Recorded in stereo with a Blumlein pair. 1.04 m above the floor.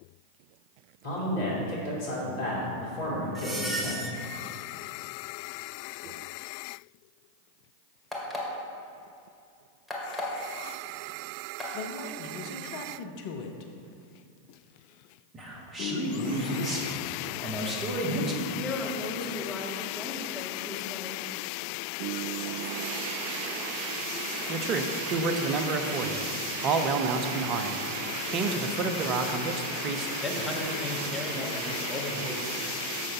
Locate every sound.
1.0 s a man speaking: 55° left, 2.5 m
3.4 s a squeak: 5° right, 1.0 m
8.1 s an alarm clock: 5° left, 1.7 m
11.7 s a man speaking: 50° left, 0.7 m
15.3 s a man speaking: 20° right, 1.6 m
18.6 s a woman speaking: 15° left, 1.4 m
24.5 s a man speaking: 35° right, 0.7 m
30.2 s a man speaking: 10° left, 1.2 m